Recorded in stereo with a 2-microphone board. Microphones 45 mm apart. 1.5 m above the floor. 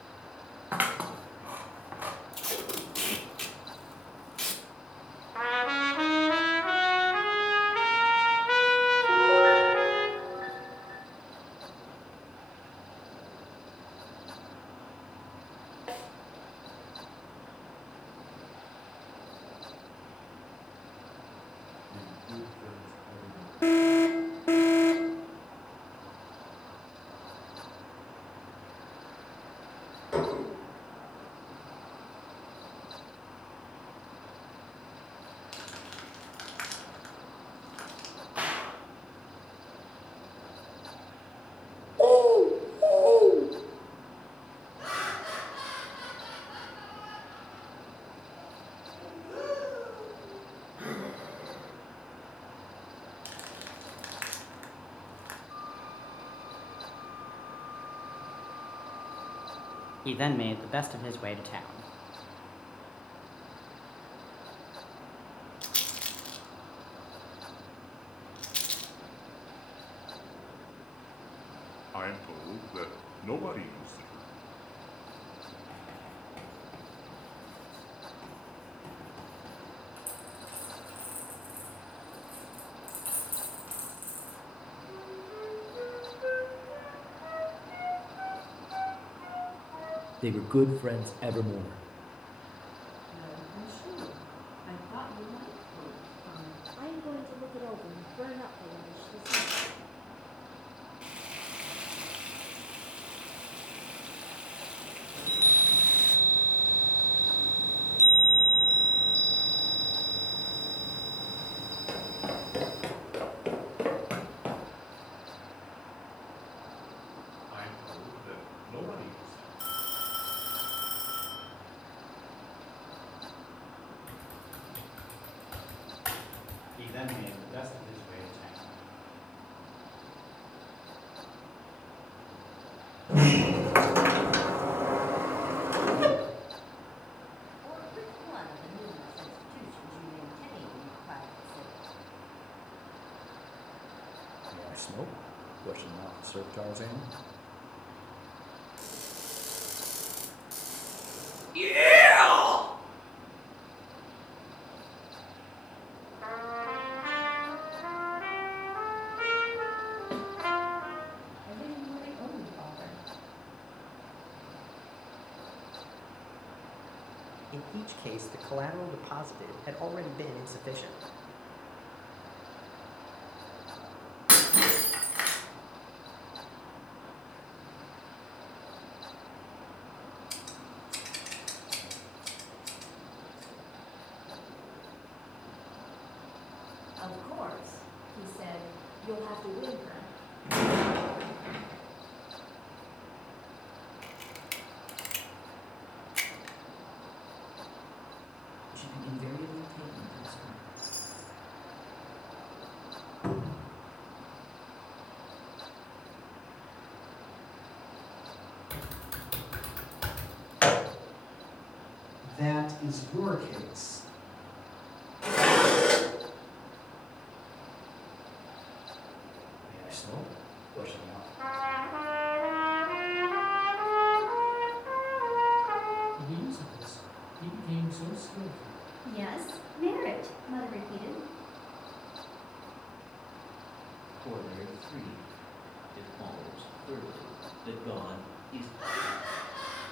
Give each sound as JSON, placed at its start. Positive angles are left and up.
{"t": 0.7, "sound": "scissors", "side_deg": -45, "distance_m": 0.8}
{"t": 2.3, "sound": "tape being pulled", "side_deg": 10, "distance_m": 1.1}
{"t": 5.3, "sound": "a trumpet", "side_deg": -5, "distance_m": 0.9}
{"t": 9.1, "sound": "a piano", "side_deg": -70, "distance_m": 2.0}
{"t": 15.9, "sound": "a snare drum", "side_deg": -30, "distance_m": 0.7}
{"t": 21.9, "sound": "a man speaking", "side_deg": -65, "distance_m": 1.9}
{"t": 23.6, "sound": "an alarm", "side_deg": 65, "distance_m": 0.6}
{"t": 30.1, "sound": "dishes clattering", "side_deg": 0, "distance_m": 3.5}
{"t": 35.5, "sound": "crumpling", "side_deg": 10, "distance_m": 1.3}
{"t": 38.4, "sound": "a gunshot", "side_deg": -25, "distance_m": 0.7}
{"t": 42.0, "sound": "a bird", "side_deg": -45, "distance_m": 0.6}
{"t": 44.8, "sound": "laughter", "side_deg": 5, "distance_m": 3.0}
{"t": 50.8, "sound": "breathing", "side_deg": -35, "distance_m": 0.7}
{"t": 53.2, "sound": "crumpling", "side_deg": -50, "distance_m": 0.9}
{"t": 55.5, "sound": "a flute", "side_deg": -70, "distance_m": 0.9}
{"t": 60.0, "sound": "a man speaking", "side_deg": 30, "distance_m": 0.5}
{"t": 65.6, "sound": "a rattle", "side_deg": 25, "distance_m": 0.5}
{"t": 71.9, "sound": "a man speaking", "side_deg": 60, "distance_m": 0.5}
{"t": 75.7, "sound": "writing", "side_deg": -40, "distance_m": 2.5}
{"t": 80.0, "sound": "a dropped coin", "side_deg": -45, "distance_m": 2.0}
{"t": 84.9, "sound": "a flute", "side_deg": -60, "distance_m": 1.8}
{"t": 90.2, "sound": "a man speaking", "side_deg": -45, "distance_m": 0.5}
{"t": 93.1, "sound": "a woman speaking", "side_deg": 55, "distance_m": 2.0}
{"t": 96.8, "sound": "a woman speaking", "side_deg": -55, "distance_m": 0.5}
{"t": 99.2, "sound": "crumpling", "side_deg": 0, "distance_m": 3.5}
{"t": 101.0, "sound": "frying", "side_deg": -20, "distance_m": 0.6}
{"t": 105.2, "sound": "a chime", "side_deg": -80, "distance_m": 0.7}
{"t": 111.9, "sound": "footsteps", "side_deg": 20, "distance_m": 1.8}
{"t": 117.5, "sound": "a man speaking", "side_deg": -80, "distance_m": 2.5}
{"t": 119.6, "sound": "a phone ringing", "side_deg": 0, "distance_m": 3.5}
{"t": 124.1, "sound": "typing on a keyboard", "side_deg": 0, "distance_m": 4.0}
{"t": 126.8, "sound": "a man speaking", "side_deg": 30, "distance_m": 3.0}
{"t": 133.1, "sound": "a sliding door", "side_deg": -60, "distance_m": 0.6}
{"t": 137.6, "sound": "a woman speaking", "side_deg": 10, "distance_m": 1.2}
{"t": 144.5, "sound": "a man speaking", "side_deg": -70, "distance_m": 0.7}
{"t": 148.8, "sound": "crushing", "side_deg": 0, "distance_m": 1.5}
{"t": 151.6, "sound": "a shout", "side_deg": -20, "distance_m": 1.1}
{"t": 156.2, "sound": "a trumpet", "side_deg": -50, "distance_m": 1.4}
{"t": 160.1, "sound": "a snare drum", "side_deg": -20, "distance_m": 1.0}
{"t": 161.5, "sound": "a woman speaking", "side_deg": -65, "distance_m": 2.0}
{"t": 167.5, "sound": "a man speaking", "side_deg": -55, "distance_m": 0.7}
{"t": 174.3, "sound": "breaking glass", "side_deg": -30, "distance_m": 1.5}
{"t": 180.3, "sound": "scissors", "side_deg": -5, "distance_m": 1.4}
{"t": 187.0, "sound": "a woman speaking", "side_deg": -45, "distance_m": 1.8}
{"t": 190.4, "sound": "a door slam", "side_deg": -40, "distance_m": 1.1}
{"t": 194.0, "sound": "a camera shutter", "side_deg": 5, "distance_m": 0.8}
{"t": 198.7, "sound": "a man speaking", "side_deg": -85, "distance_m": 1.5}
{"t": 200.8, "sound": "a chime", "side_deg": 35, "distance_m": 0.8}
{"t": 203.2, "sound": "a cupboard door", "side_deg": 20, "distance_m": 1.1}
{"t": 208.7, "sound": "typing on a keyboard", "side_deg": 0, "distance_m": 3.5}
{"t": 210.6, "sound": "a gunshot", "side_deg": 35, "distance_m": 0.6}
{"t": 212.2, "sound": "a man speaking", "side_deg": 5, "distance_m": 3.5}
{"t": 215.2, "sound": "dishes clattering", "side_deg": 20, "distance_m": 0.7}
{"t": 219.7, "sound": "a man speaking", "side_deg": 5, "distance_m": 3.5}
{"t": 221.4, "sound": "a trumpet", "side_deg": -35, "distance_m": 1.4}
{"t": 226.2, "sound": "a man speaking", "side_deg": 15, "distance_m": 3.5}
{"t": 229.1, "sound": "a woman speaking", "side_deg": -5, "distance_m": 1.6}
{"t": 234.2, "sound": "a man speaking", "side_deg": 25, "distance_m": 1.8}
{"t": 238.8, "sound": "laughter", "side_deg": 15, "distance_m": 3.5}